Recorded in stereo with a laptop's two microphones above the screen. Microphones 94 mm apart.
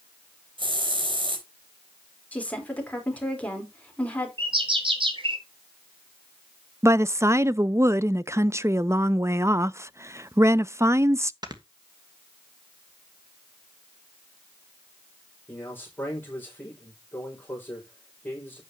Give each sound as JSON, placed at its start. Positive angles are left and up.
{"t": 0.6, "sound": "a hiss", "side_deg": -65, "distance_m": 3.5}
{"t": 2.3, "sound": "a woman speaking", "side_deg": 15, "distance_m": 4.0}
{"t": 4.4, "sound": "a bird", "side_deg": -65, "distance_m": 3.5}
{"t": 6.8, "sound": "a woman speaking", "side_deg": -30, "distance_m": 0.7}
{"t": 11.4, "sound": "snoring", "side_deg": -45, "distance_m": 1.3}
{"t": 15.5, "sound": "a man speaking", "side_deg": 20, "distance_m": 4.5}